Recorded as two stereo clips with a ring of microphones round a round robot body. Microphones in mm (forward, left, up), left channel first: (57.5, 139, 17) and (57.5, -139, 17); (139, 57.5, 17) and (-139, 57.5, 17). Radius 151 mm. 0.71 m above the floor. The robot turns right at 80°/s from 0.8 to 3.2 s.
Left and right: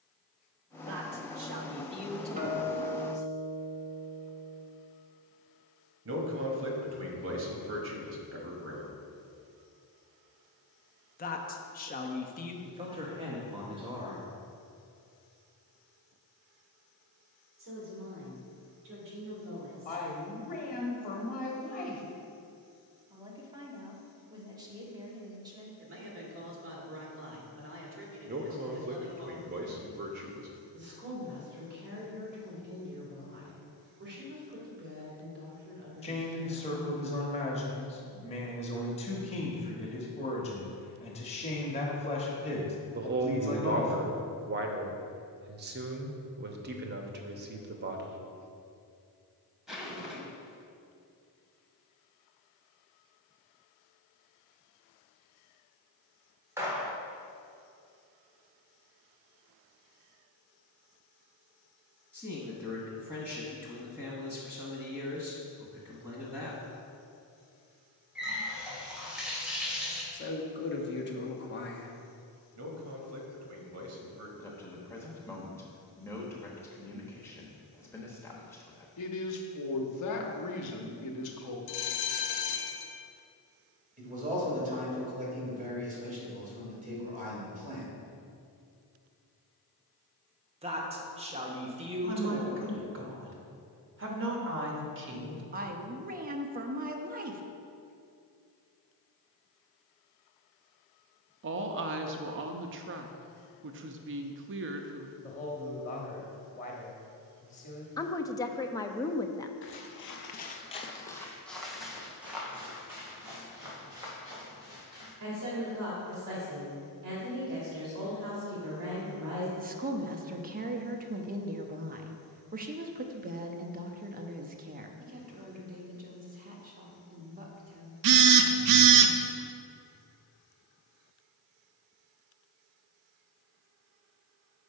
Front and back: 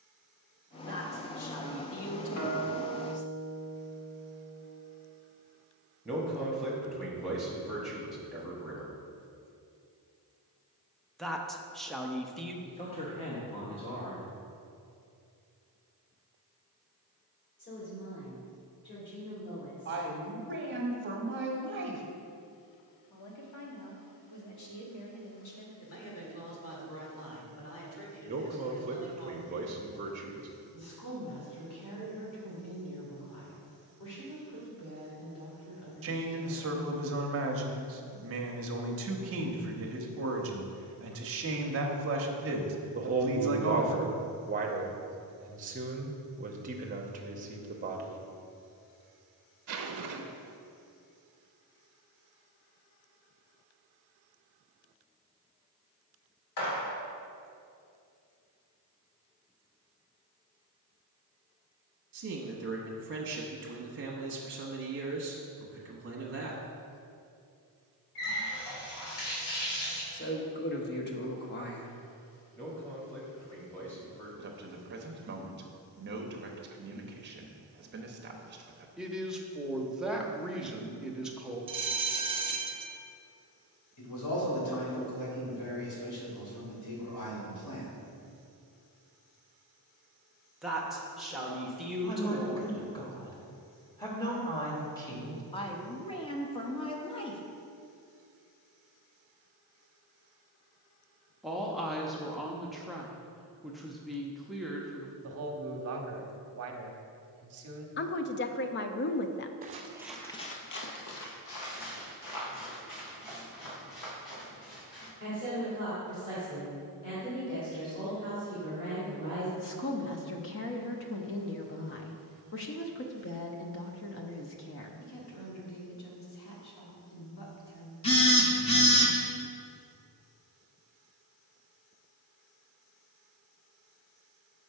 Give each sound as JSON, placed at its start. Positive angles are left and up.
{"t": 0.9, "sound": "a woman speaking", "azimuth_deg": -125, "distance_m": 1.1}
{"t": 2.3, "sound": "a guitar", "azimuth_deg": -30, "distance_m": 1.4}
{"t": 6.0, "sound": "a man speaking", "azimuth_deg": -90, "distance_m": 1.3}
{"t": 11.2, "sound": "a woman speaking", "azimuth_deg": 85, "distance_m": 0.7}
{"t": 12.6, "sound": "a man speaking", "azimuth_deg": -40, "distance_m": 0.9}
{"t": 17.6, "sound": "a woman speaking", "azimuth_deg": -50, "distance_m": 2.5}
{"t": 19.9, "sound": "a woman speaking", "azimuth_deg": 145, "distance_m": 1.3}
{"t": 23.1, "sound": "a woman speaking", "azimuth_deg": -15, "distance_m": 1.5}
{"t": 25.8, "sound": "a man speaking", "azimuth_deg": -45, "distance_m": 1.8}
{"t": 28.3, "sound": "a man speaking", "azimuth_deg": -130, "distance_m": 0.6}
{"t": 30.7, "sound": "a woman speaking", "azimuth_deg": -40, "distance_m": 2.5}
{"t": 36.0, "sound": "a man speaking", "azimuth_deg": 155, "distance_m": 0.9}
{"t": 43.0, "sound": "a man speaking", "azimuth_deg": -130, "distance_m": 0.7}
{"t": 49.7, "sound": "a zipper", "azimuth_deg": 180, "distance_m": 0.7}
{"t": 56.6, "sound": "a gunshot", "azimuth_deg": -10, "distance_m": 2.0}
{"t": 62.1, "sound": "a man speaking", "azimuth_deg": -170, "distance_m": 1.0}
{"t": 68.2, "sound": "a running tap", "azimuth_deg": -5, "distance_m": 2.5}
{"t": 70.1, "sound": "a man speaking", "azimuth_deg": 45, "distance_m": 1.1}
{"t": 72.5, "sound": "a man speaking", "azimuth_deg": -80, "distance_m": 1.4}
{"t": 74.4, "sound": "a man speaking", "azimuth_deg": 165, "distance_m": 0.9}
{"t": 79.0, "sound": "a man speaking", "azimuth_deg": 90, "distance_m": 1.1}
{"t": 81.7, "sound": "a bell", "azimuth_deg": 105, "distance_m": 0.8}
{"t": 84.0, "sound": "a man speaking", "azimuth_deg": -30, "distance_m": 2.5}
{"t": 90.6, "sound": "a woman speaking", "azimuth_deg": -95, "distance_m": 1.0}
{"t": 92.0, "sound": "a woman speaking", "azimuth_deg": -75, "distance_m": 1.3}
{"t": 95.5, "sound": "a woman speaking", "azimuth_deg": -60, "distance_m": 0.7}
{"t": 101.4, "sound": "a woman speaking", "azimuth_deg": -90, "distance_m": 0.5}
{"t": 105.2, "sound": "a man speaking", "azimuth_deg": 155, "distance_m": 1.0}
{"t": 108.0, "sound": "a woman speaking", "azimuth_deg": 20, "distance_m": 0.5}
{"t": 109.6, "sound": "footsteps", "azimuth_deg": 125, "distance_m": 1.0}
{"t": 115.2, "sound": "a woman speaking", "azimuth_deg": -65, "distance_m": 1.7}
{"t": 119.6, "sound": "a woman speaking", "azimuth_deg": -35, "distance_m": 0.7}
{"t": 125.0, "sound": "a woman speaking", "azimuth_deg": -30, "distance_m": 1.5}
{"t": 128.0, "sound": "a phone buzzing", "azimuth_deg": -75, "distance_m": 0.6}